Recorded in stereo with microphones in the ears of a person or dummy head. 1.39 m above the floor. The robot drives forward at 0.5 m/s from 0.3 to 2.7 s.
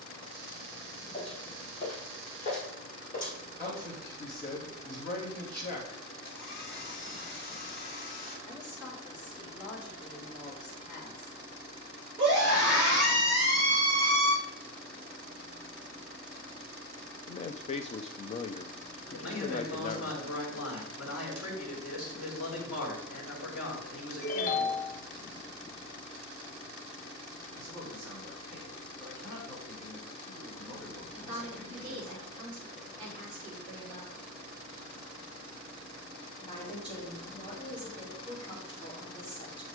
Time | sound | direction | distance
1.1 | footsteps | 45° left (ahead or behind) | 4 m
3.6 | a man speaking | 55° left (ahead or behind) | 3 m
6.2 | a hair dryer | 80° left | 3 m
8.5 | a woman speaking | 70° left (ahead or behind) | 4.5 m
12.2 | a scream | centre (ahead or behind) | 5.5 m
17.3 | a man speaking | 45° left (ahead or behind) | 0.5 m
19.1 | a man speaking | 80° left | 5 m
24.2 | a ringtone | 45° left (ahead or behind) | 2 m
27.6 | a man speaking | 10° left (ahead or behind) | 4.5 m
31.1 | a woman speaking | 10° left (ahead or behind) | 5 m
36.4 | a woman speaking | 30° left (ahead or behind) | 3.5 m